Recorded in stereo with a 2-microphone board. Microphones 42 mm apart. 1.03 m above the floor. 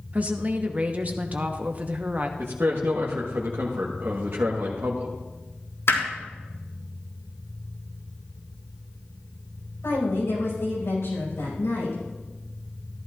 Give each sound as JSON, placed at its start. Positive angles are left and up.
{"t": 0.1, "sound": "a woman speaking", "side_deg": -40, "distance_m": 0.9}
{"t": 2.4, "sound": "a man speaking", "side_deg": -65, "distance_m": 1.2}
{"t": 5.9, "sound": "hammering", "side_deg": 75, "distance_m": 3.5}
{"t": 9.8, "sound": "a woman speaking", "side_deg": 80, "distance_m": 5.0}